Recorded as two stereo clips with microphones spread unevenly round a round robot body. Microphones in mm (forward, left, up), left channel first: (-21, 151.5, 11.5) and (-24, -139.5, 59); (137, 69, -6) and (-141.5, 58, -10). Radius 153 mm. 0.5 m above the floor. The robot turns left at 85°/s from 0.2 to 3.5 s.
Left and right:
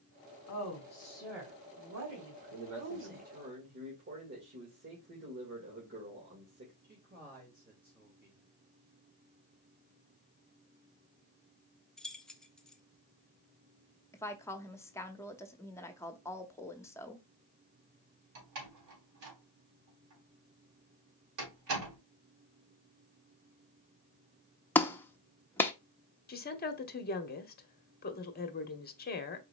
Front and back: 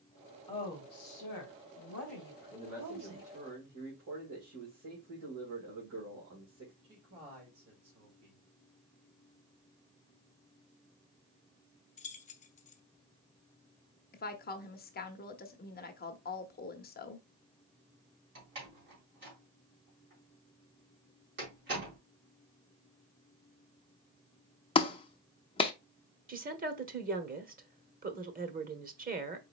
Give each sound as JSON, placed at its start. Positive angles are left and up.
{"t": 0.5, "sound": "a woman speaking", "azimuth_deg": 75, "distance_m": 2.0}
{"t": 2.5, "sound": "a man speaking", "azimuth_deg": -60, "distance_m": 2.0}
{"t": 6.8, "sound": "a man speaking", "azimuth_deg": -150, "distance_m": 2.0}
{"t": 12.0, "sound": "keys jangling", "azimuth_deg": 25, "distance_m": 0.6}
{"t": 14.1, "sound": "a woman speaking", "azimuth_deg": 30, "distance_m": 0.9}
{"t": 18.4, "sound": "a door slam", "azimuth_deg": -120, "distance_m": 3.5}
{"t": 24.8, "sound": "a clap", "azimuth_deg": 45, "distance_m": 0.6}
{"t": 26.3, "sound": "a woman speaking", "azimuth_deg": 130, "distance_m": 1.1}